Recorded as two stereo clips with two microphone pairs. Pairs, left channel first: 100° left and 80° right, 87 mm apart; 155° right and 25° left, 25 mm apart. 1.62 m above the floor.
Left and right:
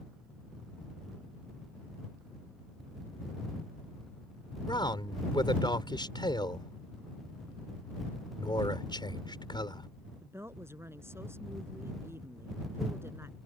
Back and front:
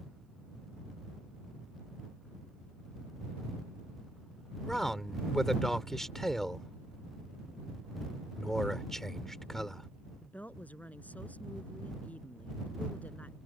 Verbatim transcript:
Brown with a darkish tail. Nora changed color. The belt was running so smoothly and evenly, Poodle did not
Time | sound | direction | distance
4.7 | a man speaking | 130° left | ?
10.2 | a woman speaking | 140° right | ?